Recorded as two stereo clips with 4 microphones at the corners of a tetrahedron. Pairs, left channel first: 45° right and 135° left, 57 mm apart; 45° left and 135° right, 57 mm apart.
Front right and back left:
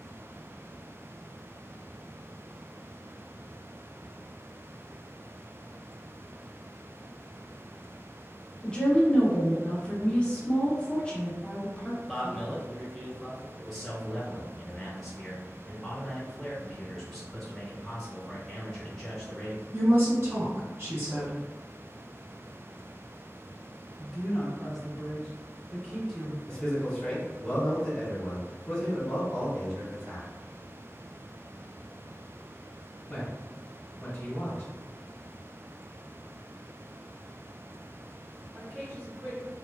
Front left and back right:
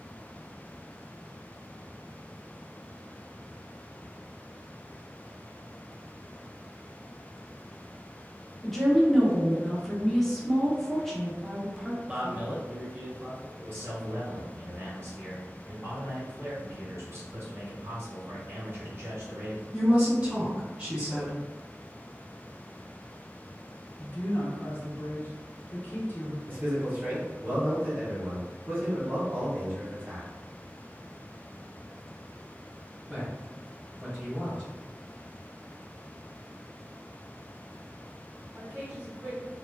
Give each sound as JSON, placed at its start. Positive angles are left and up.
{"t": 8.6, "sound": "a woman speaking", "azimuth_deg": -35, "distance_m": 0.7}
{"t": 12.1, "sound": "a man speaking", "azimuth_deg": -125, "distance_m": 0.7}
{"t": 13.6, "sound": "a man speaking", "azimuth_deg": -130, "distance_m": 1.2}
{"t": 19.7, "sound": "a woman speaking", "azimuth_deg": 155, "distance_m": 1.7}
{"t": 24.0, "sound": "a woman speaking", "azimuth_deg": 30, "distance_m": 0.8}
{"t": 26.5, "sound": "a man speaking", "azimuth_deg": -115, "distance_m": 1.7}
{"t": 33.1, "sound": "a man speaking", "azimuth_deg": -55, "distance_m": 1.3}
{"t": 38.5, "sound": "a woman speaking", "azimuth_deg": 150, "distance_m": 1.8}